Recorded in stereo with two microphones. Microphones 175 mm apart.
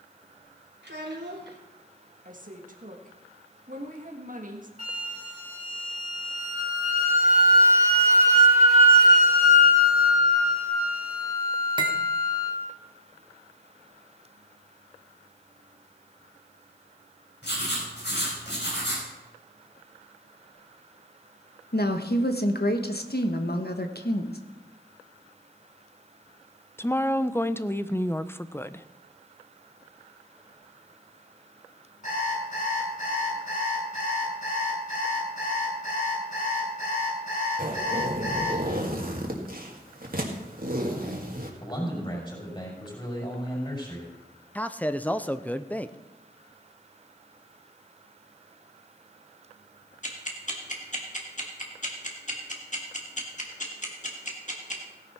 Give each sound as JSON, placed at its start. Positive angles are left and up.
{"t": 0.8, "sound": "a child speaking", "side_deg": -80, "distance_m": 3.0}
{"t": 2.2, "sound": "a woman speaking", "side_deg": -50, "distance_m": 1.6}
{"t": 4.8, "sound": "a flute", "side_deg": -40, "distance_m": 3.0}
{"t": 11.8, "sound": "cutlery clinking", "side_deg": -30, "distance_m": 1.5}
{"t": 17.4, "sound": "writing", "side_deg": 90, "distance_m": 5.0}
{"t": 21.7, "sound": "a woman speaking", "side_deg": 65, "distance_m": 1.2}
{"t": 26.8, "sound": "a woman speaking", "side_deg": 15, "distance_m": 0.5}
{"t": 32.0, "sound": "an alarm clock", "side_deg": 45, "distance_m": 9.0}
{"t": 37.6, "sound": "a zipper", "side_deg": -55, "distance_m": 2.0}
{"t": 41.6, "sound": "a man speaking", "side_deg": 25, "distance_m": 6.0}
{"t": 44.5, "sound": "a man speaking", "side_deg": 10, "distance_m": 0.5}
{"t": 50.0, "sound": "ticking", "side_deg": 45, "distance_m": 2.0}